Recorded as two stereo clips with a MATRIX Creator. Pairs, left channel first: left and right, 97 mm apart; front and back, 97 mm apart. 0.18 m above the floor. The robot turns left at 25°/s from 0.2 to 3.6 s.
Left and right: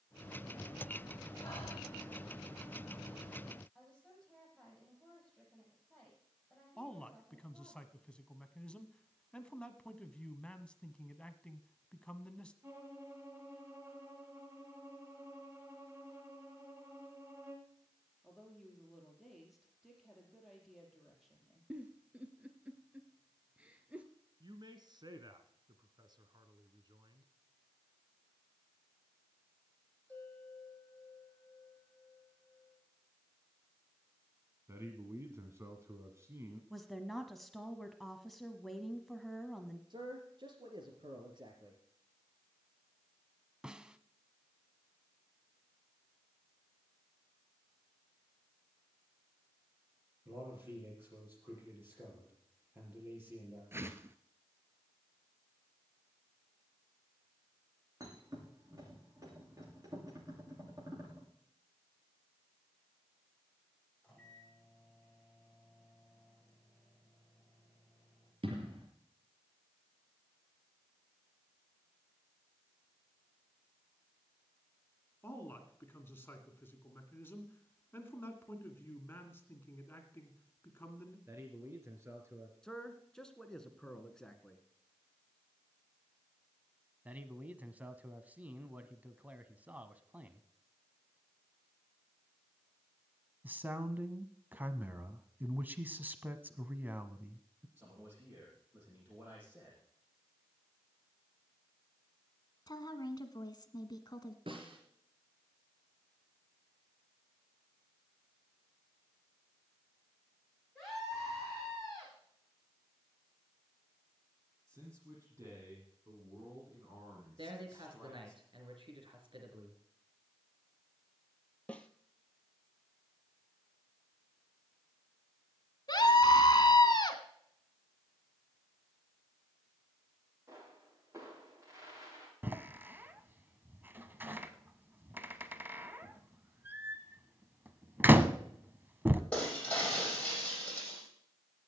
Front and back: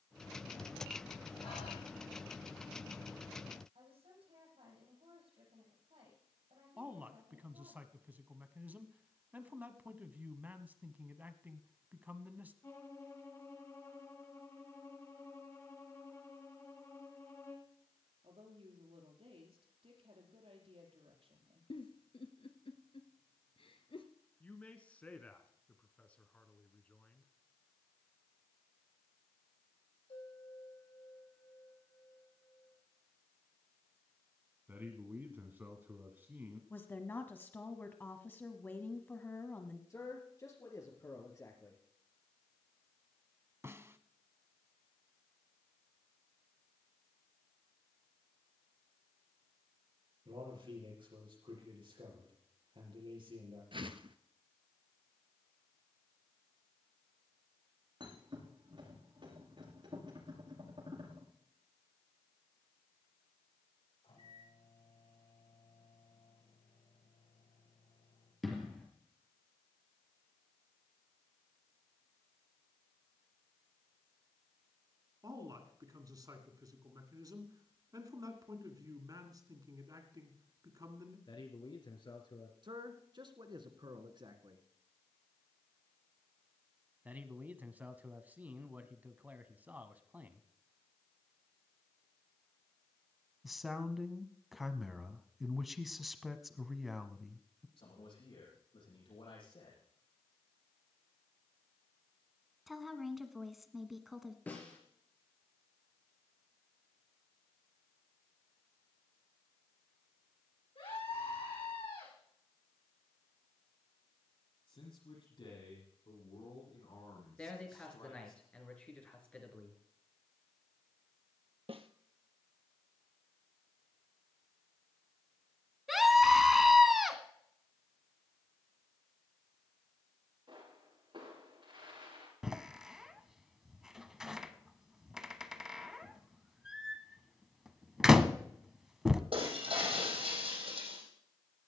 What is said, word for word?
I was so terrified and horror stricken at the sight that I hid All myself life in a becomes a corner. psychophysical mechanism, and from that point of view, man's thinking and acting become the necessary. Although he was a little dazed, Dick had a good idea of direction. You may say that, the professor heartily rejoined. That he believed himself to have seen. Was there not a stalwart officer waiting for her on the... Sir, just what is a pearl exactly? One phoenix was quickly discovered, and Lacey and that... All life becomes a psychophysical mechanism, and from that point of view, man's thinking and acting become the... That he believed himself to have... Sir, just what is a pearl exactly? That he believed himself to have seen what he declared he saw was plain. The sounding chimera in which he suspects a reality. Someone was here, listening to what I said. Tell how range of voice may be cultivated. Since which day the world in arms. There they passed strikes. the night and retreated hospitably.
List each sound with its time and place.
1.4 s breathing: 30° left, 8.5 m; by 1.9 s 20° left, 8.5 m
3.8 s a woman speaking: 175° left, 7.5 m
6.8 s a man speaking: 150° left, 1.0 m
12.6 s a violin: 45° right, 2 m
18.2 s a woman speaking: straight behind, 4.5 m
21.7 s a giggle: 15° right, 1.5 m
24.4 s a man speaking: 70° right, 1.6 m
30.1 s a bell: 15° left, 9 m
34.7 s a man speaking: 125° right, 1.3 m
36.7 s a woman speaking: straight ahead, 1.0 m
39.9 s a man speaking: 55° right, 3 m
43.6 s a snare drum: 160° right, 0.6 m
50.2 s a man speaking: 155° right, 5.5 m
53.7 s a whoosh: 155° right, 0.8 m
58.0 s a thud: 145° right, 7.5 m
64.0 s a microwave: 10° left, 8 m
68.4 s an explosion: 90° right, 3 m
75.2 s a man speaking: 150° left, 2.5 m
81.3 s a man speaking: 30° right, 2.5 m
82.6 s a man speaking: 170° left, 1.7 m
87.0 s a man speaking: 135° right, 1.1 m
93.4 s a man speaking: 95° right, 1.0 m
97.8 s a man speaking: 20° right, 8.5 m
102.7 s a woman speaking: 90° left, 1.3 m
104.5 s a snare drum: 70° right, 3 m
110.8 s a scream: straight ahead, 9 m
114.7 s a man speaking: 30° right, 8.5 m
117.4 s a man speaking: 75° right, 3.5 m
121.7 s a snare drum: 165° left, 0.9 m
125.9 s a scream: 95° left, 1.5 m
130.5 s a pop: 150° right, 8 m
132.4 s a door slam: 105° right, 0.9 m
139.3 s breaking glass: 170° left, 5 m